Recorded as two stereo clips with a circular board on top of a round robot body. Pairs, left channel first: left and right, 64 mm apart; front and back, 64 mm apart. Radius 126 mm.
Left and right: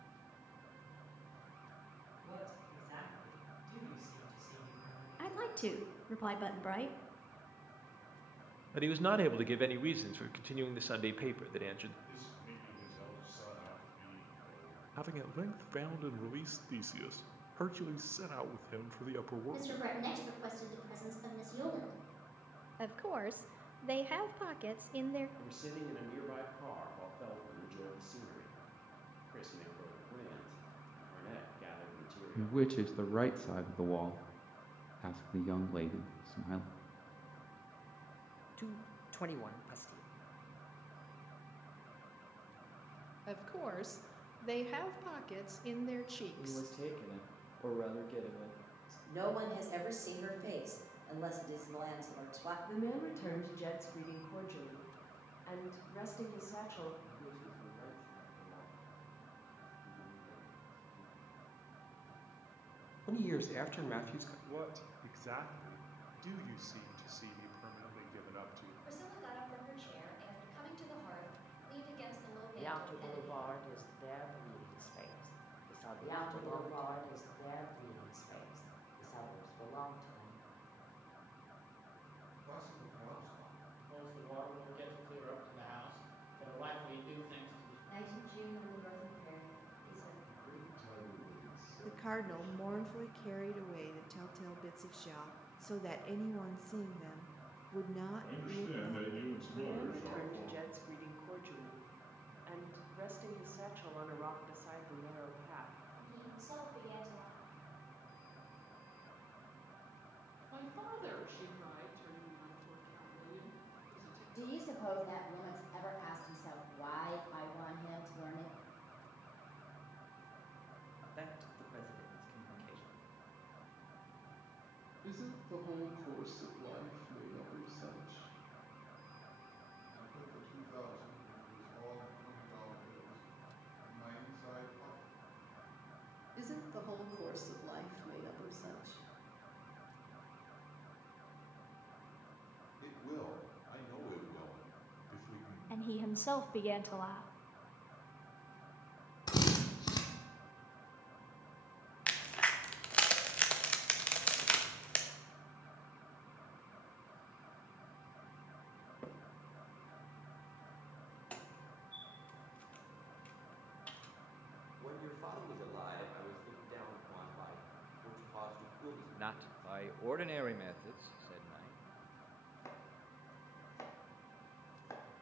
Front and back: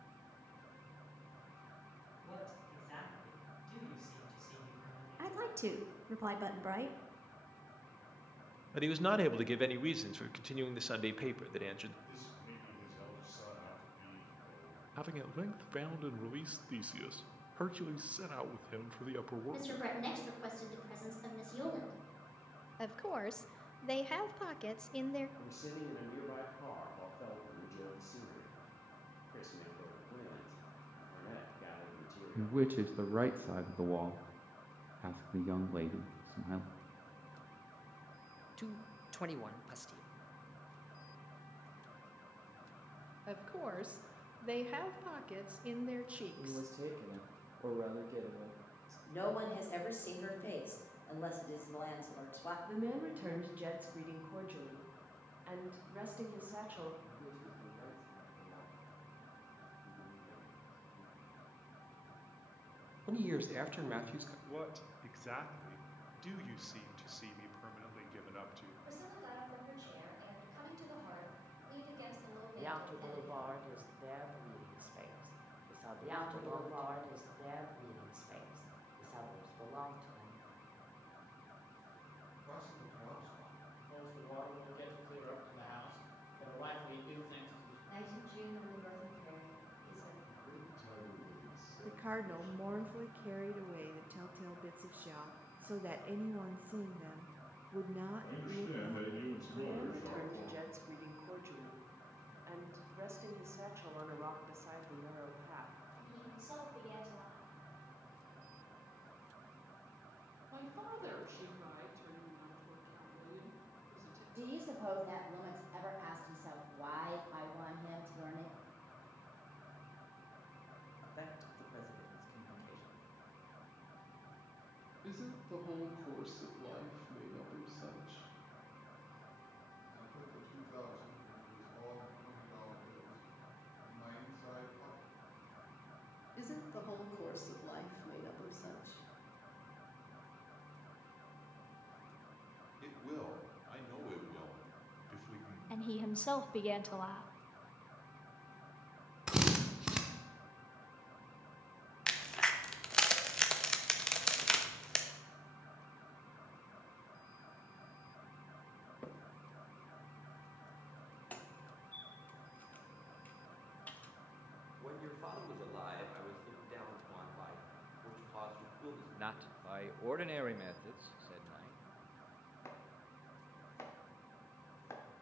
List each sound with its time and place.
2.2 s a man speaking: 80° right, 5.5 m
5.2 s a woman speaking: 150° left, 0.9 m
8.7 s a man speaking: 110° right, 0.6 m
12.1 s a man speaking: 35° left, 3 m
15.0 s a man speaking: 120° right, 0.6 m
19.5 s a woman speaking: 75° right, 3 m
22.8 s a woman speaking: 70° right, 0.6 m
25.4 s a man speaking: 15° right, 1.2 m
32.4 s a man speaking: 155° left, 0.6 m
38.6 s a man speaking: 90° left, 0.6 m
43.3 s a woman speaking: 170° left, 1.0 m
46.4 s a man speaking: 170° left, 0.9 m
49.1 s a woman speaking: 55° right, 2 m
52.6 s a woman speaking: 120° left, 1.5 m
57.0 s a man speaking: 20° left, 5.5 m
63.1 s a man speaking: 130° left, 1.1 m
64.5 s a man speaking: 95° right, 1.0 m
68.8 s a woman speaking: 175° left, 4 m
72.6 s a woman speaking: 140° left, 1.3 m
76.0 s a woman speaking: 110° left, 2 m
82.5 s a man speaking: 75° right, 3.5 m
83.8 s a man speaking: 25° right, 4.5 m
87.9 s a woman speaking: 40° left, 5.5 m
90.2 s a man speaking: 30° left, 4.5 m
91.8 s a woman speaking: 170° left, 0.8 m
98.2 s a man speaking: 10° left, 4 m
99.5 s a woman speaking: 145° right, 1.6 m
106.0 s a woman speaking: 95° right, 2.5 m
110.5 s a woman speaking: 140° right, 2 m
114.3 s a woman speaking: 125° left, 1.3 m
121.0 s a man speaking: 20° right, 1.9 m
125.0 s a woman speaking: 100° right, 1.2 m
129.9 s a man speaking: 20° left, 5 m
136.4 s a woman speaking: 50° right, 1.7 m
142.8 s a man speaking: 90° left, 1.9 m
145.7 s a woman speaking: 55° left, 0.7 m
149.3 s a drill: 100° left, 0.6 m
152.1 s a crack: 60° left, 1.1 m
159.0 s a crack: 40° left, 0.9 m
164.8 s a man speaking: 110° right, 2 m
169.2 s a man speaking: 130° right, 0.5 m
172.7 s chopping: 45° left, 0.9 m